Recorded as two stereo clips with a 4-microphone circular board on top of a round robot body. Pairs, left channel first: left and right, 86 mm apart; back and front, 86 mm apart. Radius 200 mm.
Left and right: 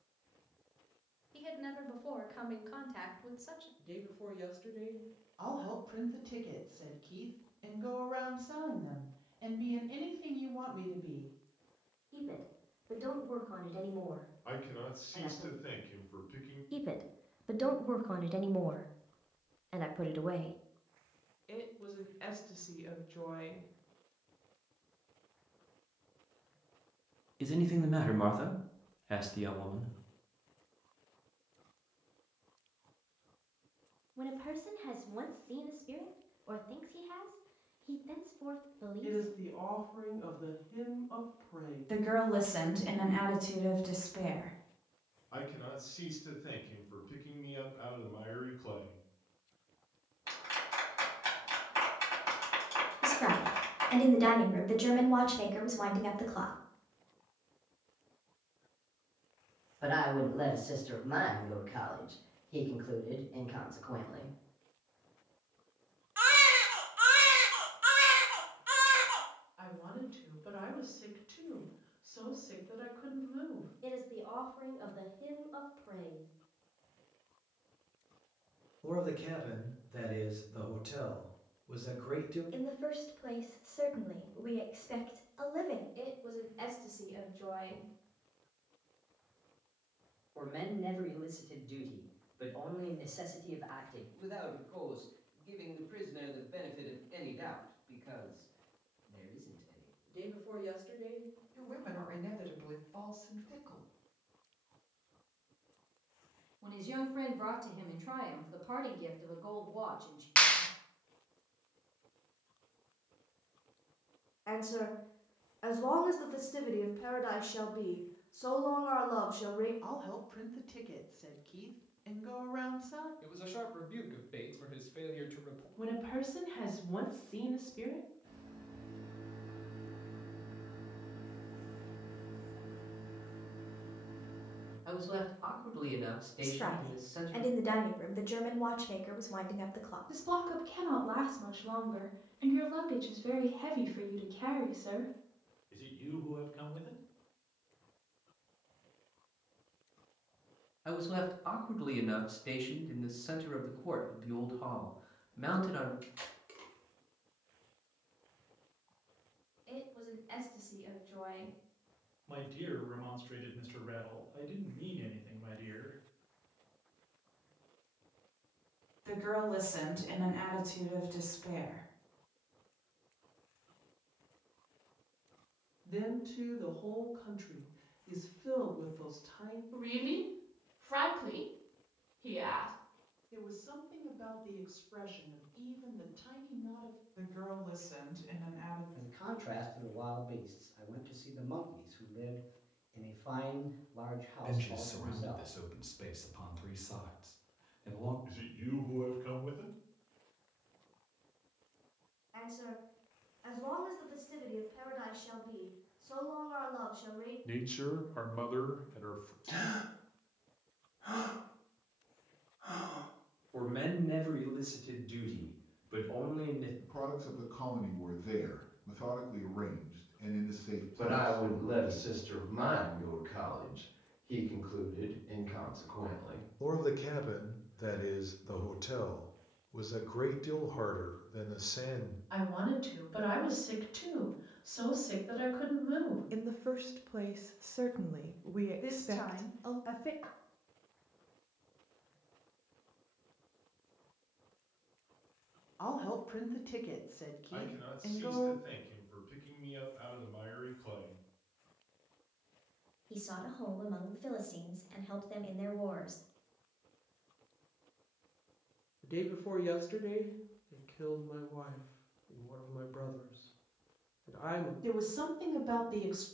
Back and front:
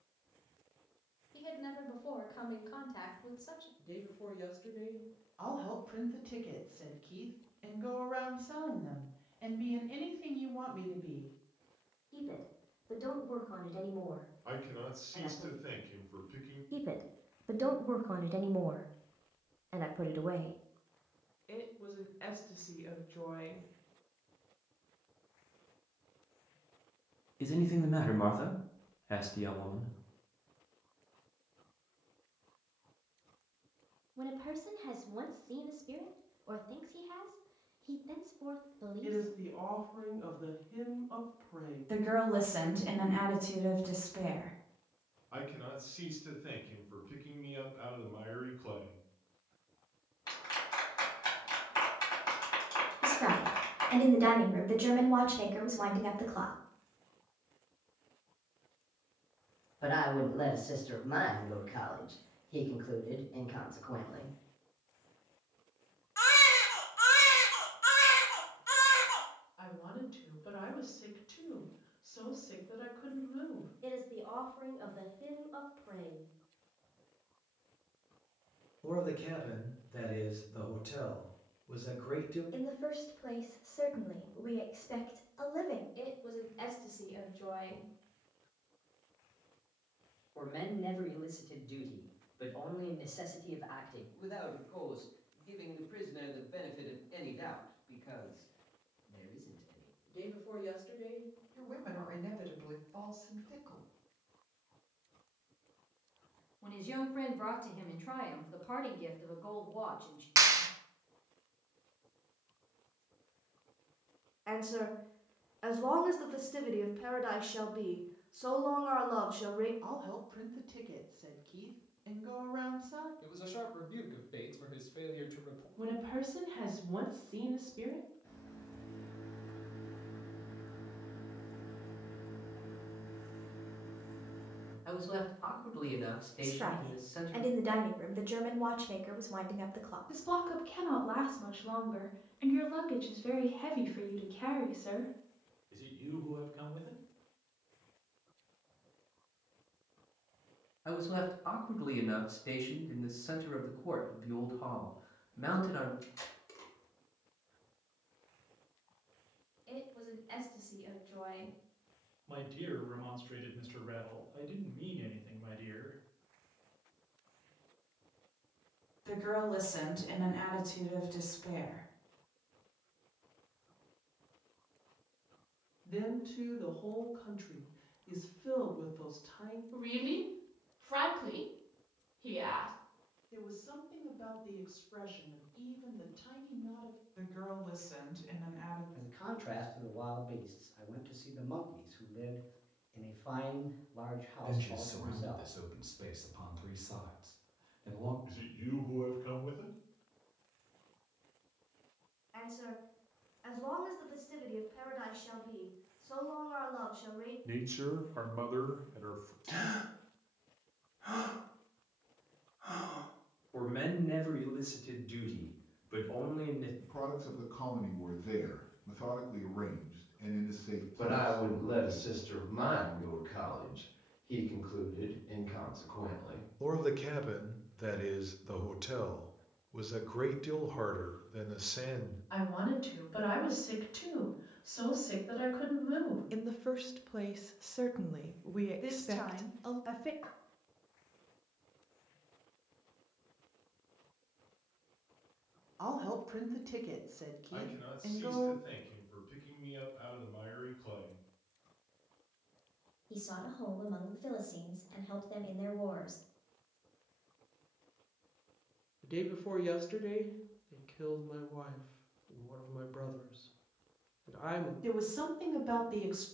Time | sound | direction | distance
1.3 | a woman speaking | 175° right | 1.0 m
3.8 | a woman speaking | 175° right | 1.2 m
5.4 | a woman speaking | 70° right | 1.3 m
12.1 | a woman speaking | 150° right | 1.3 m
14.4 | a man speaking | 35° left | 1.1 m
16.7 | a woman speaking | 15° right | 0.6 m
21.5 | a woman speaking | 155° left | 0.9 m
27.4 | a man speaking | 170° right | 0.7 m
34.2 | a woman speaking | 30° right | 0.8 m
39.0 | a woman speaking | 50° left | 1.3 m
41.9 | a woman speaking | 20° right | 1.0 m
45.3 | a man speaking | 60° left | 1.2 m
50.3 | a clap | 135° right | 1.9 m
53.0 | a woman speaking | 10° left | 1.2 m
59.8 | a woman speaking | 160° right | 1.8 m
66.2 | a baby crying | 145° right | 0.8 m
69.6 | a woman speaking | 155° right | 1.6 m
73.8 | a woman speaking | 55° right | 1.3 m
78.8 | a man speaking | 150° right | 1.3 m
82.5 | a woman speaking | 165° right | 1.2 m
86.0 | a woman speaking | 140° right | 1.7 m
90.3 | a man speaking | 135° right | 1.8 m
94.1 | a man speaking | 150° right | 1.9 m
100.1 | a woman speaking | 130° right | 1.8 m
101.5 | a woman speaking | 35° right | 1.6 m
106.6 | a woman speaking | 115° right | 1.0 m
110.4 | a clap | 20° left | 0.5 m
114.5 | a woman speaking | 75° left | 0.7 m
119.8 | a woman speaking | 5° left | 0.8 m
123.2 | a man speaking | 160° left | 0.8 m
125.8 | a woman speaking | 10° left | 0.9 m
128.2 | a microwave | 115° right | 1.7 m
134.8 | a man speaking | 110° right | 1.6 m
136.4 | a woman speaking | 50° left | 0.8 m
140.1 | a woman speaking | 105° right | 1.1 m
145.7 | a man speaking | 30° left | 1.0 m
150.8 | a man speaking | 175° left | 1.2 m
156.0 | tape being pulled | 150° right | 1.0 m
159.7 | a woman speaking | 35° right | 1.4 m
162.3 | a man speaking | 30° right | 1.2 m
169.1 | a woman speaking | 150° right | 1.9 m
175.8 | a woman speaking | 110° right | 1.6 m
179.7 | a woman speaking | 30° right | 1.2 m
183.3 | a woman speaking | 155° right | 1.6 m
187.2 | a woman speaking | 85° right | 1.5 m
188.9 | a man speaking | 105° right | 1.6 m
194.4 | a man speaking | 5° left | 1.1 m
198.2 | a man speaking | 155° right | 1.5 m
202.3 | a woman speaking | 105° right | 1.6 m
207.4 | a man speaking | 25° left | 0.6 m
209.4 | a gasp | 85° left | 0.7 m
213.5 | a man speaking | 115° right | 1.9 m
216.8 | a man speaking | 145° left | 1.2 m
221.0 | a woman speaking | 145° right | 1.7 m
226.6 | a man speaking | 85° left | 0.7 m
232.3 | a woman speaking | 125° right | 1.9 m
236.3 | a woman speaking | 85° right | 0.6 m
238.8 | a woman speaking | 90° left | 0.6 m
240.2 | footsteps | 130° right | 1.9 m
245.8 | a woman speaking | 35° left | 0.7 m
247.5 | a man speaking | 160° right | 1.7 m
253.1 | a woman speaking | 170° left | 0.9 m
259.0 | a woman speaking | 115° left | 0.7 m
264.8 | a woman speaking | 80° right | 1.4 m